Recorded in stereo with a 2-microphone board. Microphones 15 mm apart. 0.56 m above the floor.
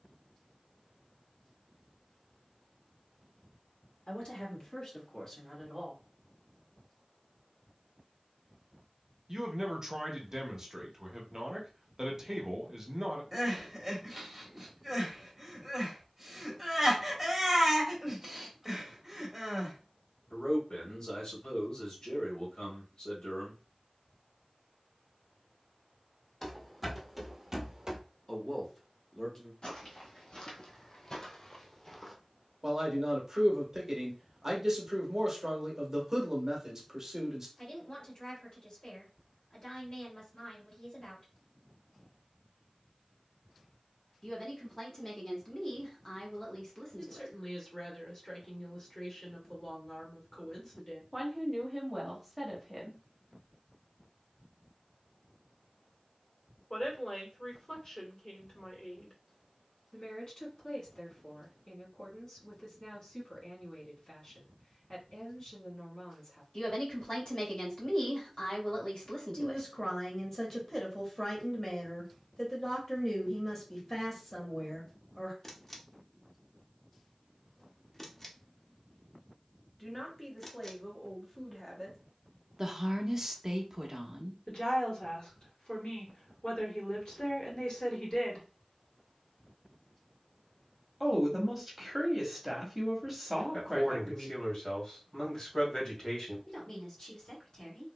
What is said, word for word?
I want to have him first, of course, or not at all. You have never tried to demonstrate to a hypnotic that a table is not... The rope ends, I suppose, as Jerry will come, said Durham. A wolf lurking. While I do not approve of picketing, I disapprove more strongly of the hoodlum methods pursued in... I didn't want to drive her to despair. A dying man must mind what he is about. If you have any complaint to make against me, I will at least listen it to it. It certainly is rather a striking illustration of the long arm of coincidence. One who knew him well said of him. But at length reflection came to my aid. The marriage took place, therefore, in accordance with this now superannuated fashion, at Ange-le-Normand's house. If you have any complaint to make against me, I will at least listen to it. He was crying in such a pitiful, frightened manner that the doctor knew he must be fast somewhere, or... Do not be the slave of old food habit. The harness they put on. The Giles asked, for me, whether he lived there, and they said he did. Oh, the most curious staff you ever saw. Not quite like conceal ourselves among the scrub vegetation. You don't mean as chief secretary.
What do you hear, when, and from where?
4.1 s a woman speaking: 65° left (ahead or behind), 1.5 m; by 6.0 s 10° left (ahead or behind), 1.3 m
9.3 s a man speaking: 30° right (ahead or behind), 0.9 m
13.3 s crying: centre (ahead or behind), 1.1 m
20.3 s a man speaking: 50° left (ahead or behind), 1.4 m
26.4 s running footsteps: 20° left (ahead or behind), 1.1 m; by 28.0 s 40° right (ahead or behind), 0.8 m
28.3 s a man speaking: 25° left (ahead or behind), 0.9 m
29.6 s footsteps: 65° left (ahead or behind), 1.5 m; by 32.2 s centre (ahead or behind), 0.5 m
32.6 s a man speaking: 30° right (ahead or behind), 0.9 m
37.6 s a woman speaking: 55° left (ahead or behind), 1.7 m
44.2 s a woman speaking: 30° left (ahead or behind), 0.9 m
47.0 s a woman speaking: 40° left (ahead or behind), 1.3 m
51.1 s a woman speaking: 5° right (ahead or behind), 0.9 m
56.7 s a woman speaking: 50° left (ahead or behind), 2.0 m
59.9 s a woman speaking: 45° left (ahead or behind), 1.8 m
66.5 s a woman speaking: 60° left (ahead or behind), 1.9 m
69.4 s a woman speaking: 20° left (ahead or behind), 1.0 m
75.4 s a camera shutter: 20° left (ahead or behind), 0.6 m
79.8 s a woman speaking: 15° left (ahead or behind), 1.4 m
82.6 s a woman speaking: 30° right (ahead or behind), 0.7 m
84.5 s a woman speaking: 50° left (ahead or behind), 1.8 m
91.0 s a woman speaking: 15° right (ahead or behind), 0.9 m
93.3 s a man speaking: 45° left (ahead or behind), 1.5 m
96.5 s a woman speaking: 55° left (ahead or behind), 2.5 m